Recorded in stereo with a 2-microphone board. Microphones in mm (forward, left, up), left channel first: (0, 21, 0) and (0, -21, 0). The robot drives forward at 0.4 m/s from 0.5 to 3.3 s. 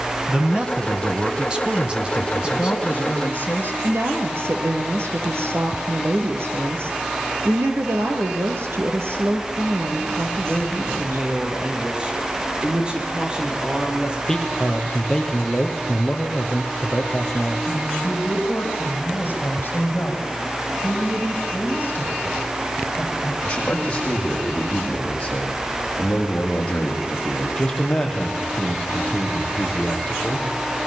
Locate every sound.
0.3 s a man speaking: 20° right (ahead or behind), 1.7 m
2.4 s a woman speaking: 40° left (ahead or behind), 1.5 m; by 3.7 s 35° left (ahead or behind), 1.6 m
3.8 s a woman speaking: 75° right (ahead or behind), 4 m
10.4 s a man speaking: 25° right (ahead or behind), 5 m
14.3 s a man speaking: 10° left (ahead or behind), 4 m
17.7 s a woman speaking: 45° left (ahead or behind), 6 m
23.4 s a man speaking: 30° left (ahead or behind), 7.5 m
27.6 s a man speaking: 15° left (ahead or behind), 5 m